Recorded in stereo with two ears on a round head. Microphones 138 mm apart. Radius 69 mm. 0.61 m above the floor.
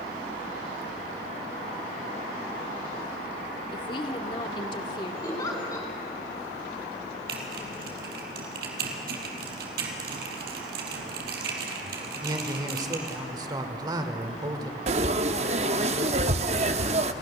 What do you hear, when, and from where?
3.7 s a woman speaking: 30° left (ahead or behind), 1.3 m
5.2 s a giggle: 20° left (ahead or behind), 3 m
7.3 s typing on a keyboard: 70° right (ahead or behind), 3 m
12.2 s a man speaking: 25° right (ahead or behind), 1.7 m
14.9 s frying: 45° right (ahead or behind), 0.7 m